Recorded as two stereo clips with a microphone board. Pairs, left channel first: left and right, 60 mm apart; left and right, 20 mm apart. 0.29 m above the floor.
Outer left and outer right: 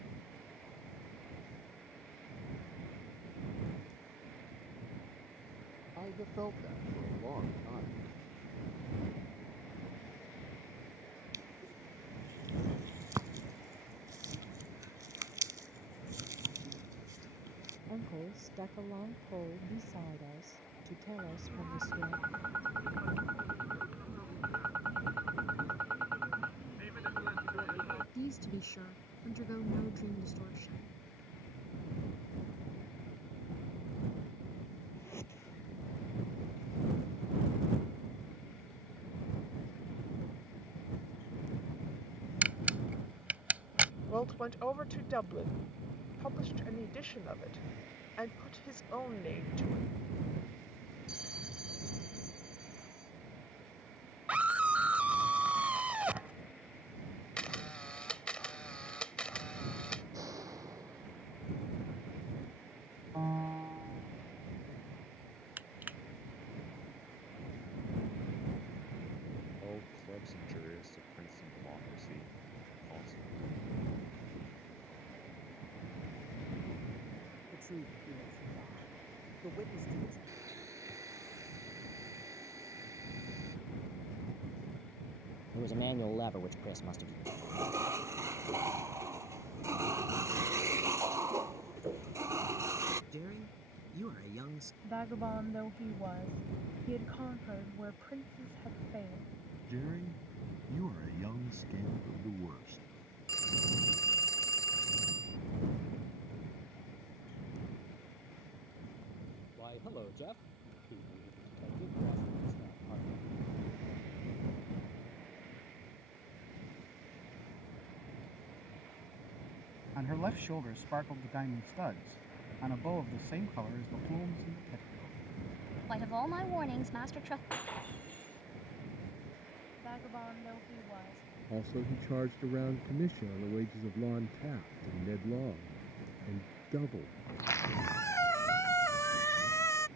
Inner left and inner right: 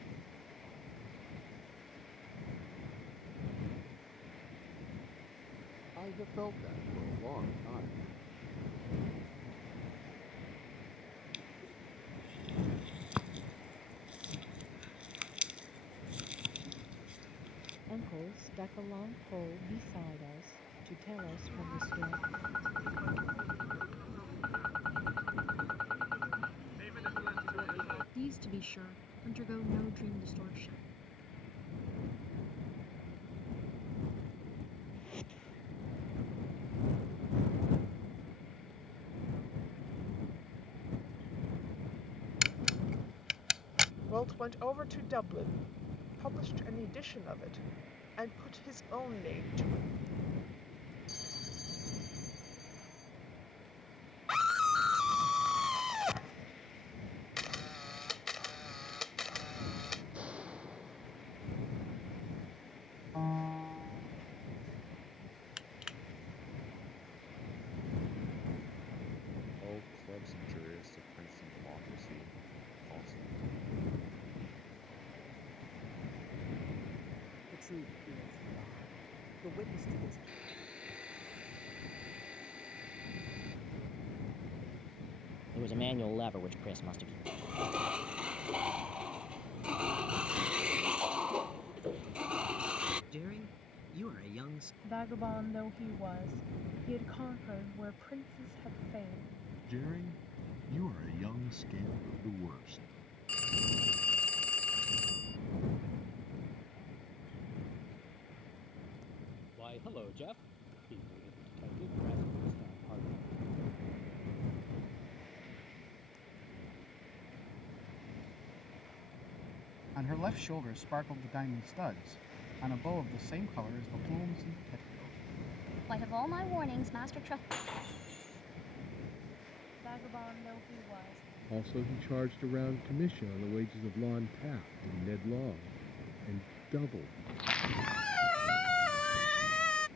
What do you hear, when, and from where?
6.0 s a man speaking: 70° right (ahead or behind)
11.3 s crushing: 75° right (ahead or behind)
17.9 s a woman speaking: 80° right
21.2 s tapping: 30° right (ahead or behind)
28.1 s a woman speaking: 70° left (ahead or behind)
35.0 s a whoosh: 50° left (ahead or behind)
42.4 s a camera shutter: 25° right (ahead or behind)
44.1 s a woman speaking: 20° left (ahead or behind)
51.1 s a bell: 15° right (ahead or behind)
54.3 s a scream: 25° right (ahead or behind)
57.4 s a camera shutter: 20° left (ahead or behind)
60.1 s a door slam: 80° right
63.1 s a piano: 60° right (ahead or behind)
65.6 s crushing: 35° right (ahead or behind)
69.6 s a man speaking: centre (ahead or behind)
77.5 s a man speaking: 40° right (ahead or behind)
80.3 s a blender: 70° right (ahead or behind)
85.5 s a man speaking: 80° left
87.2 s a sliding door: 60° right (ahead or behind)
93.1 s a man speaking: 65° right (ahead or behind)
94.8 s a woman speaking: 35° right (ahead or behind)
99.7 s a man speaking: 55° right (ahead or behind)
103.3 s a phone ringing: 80° left
109.6 s a man speaking: 75° left (ahead or behind)
120.0 s a man speaking: 35° right (ahead or behind)
125.9 s a woman speaking: centre (ahead or behind)
127.5 s breaking glass: 25° left (ahead or behind)
129.8 s a woman speaking: 5° left (ahead or behind)
131.5 s a man speaking: 70° right (ahead or behind)
137.3 s a squeak: 55° left (ahead or behind)